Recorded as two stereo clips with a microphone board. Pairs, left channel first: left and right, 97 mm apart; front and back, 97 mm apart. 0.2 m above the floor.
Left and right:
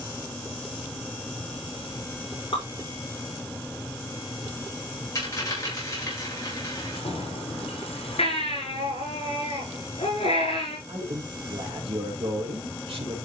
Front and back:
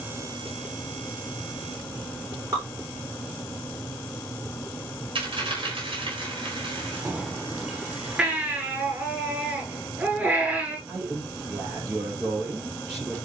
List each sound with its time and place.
2.5 s dripping: 125° left, 8.5 m
5.2 s a dropped coin: 145° left, 7.5 m
6.8 s keys jangling: 105° left, 5.5 m
8.2 s a baby crying: 105° left, 8 m
10.9 s a man speaking: 110° right, 4.5 m